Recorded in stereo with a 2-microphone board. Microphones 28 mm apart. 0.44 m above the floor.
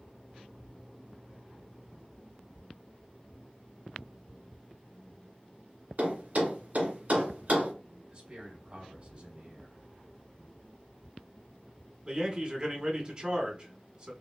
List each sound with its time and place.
6.0 s a thud: 55° right (ahead or behind), 2 m
8.1 s a man speaking: 35° right (ahead or behind), 2 m
12.1 s a man speaking: 30° right (ahead or behind), 1.5 m